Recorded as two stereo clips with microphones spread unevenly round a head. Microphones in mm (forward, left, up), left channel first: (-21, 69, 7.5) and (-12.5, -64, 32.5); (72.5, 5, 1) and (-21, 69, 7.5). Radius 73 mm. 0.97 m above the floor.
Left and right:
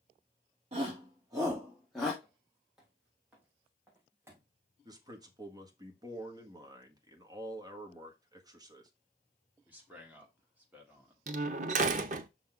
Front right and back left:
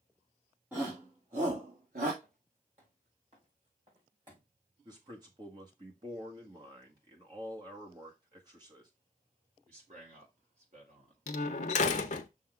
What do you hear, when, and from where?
0.7 s a shout: 135° right, 2.5 m; by 2.1 s 175° left, 2 m
2.2 s footsteps: 175° right, 2.5 m; by 4.5 s 155° right, 4 m
4.8 s a man speaking: 150° right, 1.6 m
9.7 s a man speaking: 165° right, 2.5 m
11.3 s a door slam: 45° right, 0.7 m